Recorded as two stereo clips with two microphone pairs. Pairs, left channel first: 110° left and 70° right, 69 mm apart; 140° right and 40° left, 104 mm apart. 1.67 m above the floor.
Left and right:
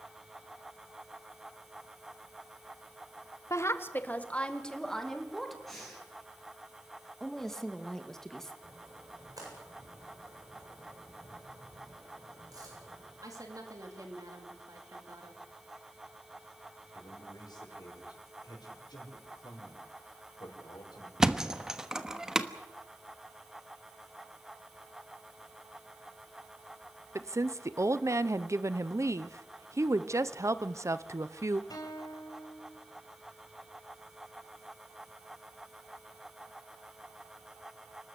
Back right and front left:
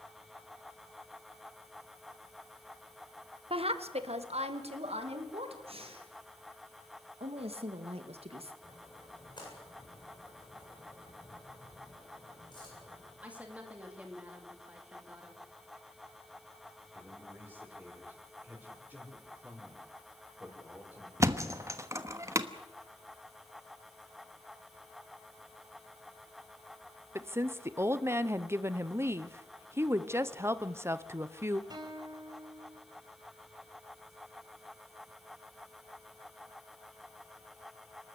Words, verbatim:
Perhaps because I'm too unimportant. Only a single light was to be seen. I said nothing of him, madam, replied Shanghai. The one raised the table, kept jumping from him, but all time. But since the old man had given him leave, he would just help himself to a few.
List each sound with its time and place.
3.5 s a woman speaking: 65° left, 1.4 m; by 5.6 s 20° left, 3 m
5.7 s breathing: 25° left, 5 m
7.2 s a woman speaking: 25° left, 1.9 m
8.6 s a splash: 95° right, 8 m
13.2 s a woman speaking: 35° right, 3.5 m
16.9 s a man speaking: 120° left, 6 m
21.2 s a thud: 5° left, 1.1 m
27.1 s a woman speaking: 25° right, 0.9 m
31.7 s a guitar: 90° left, 4.5 m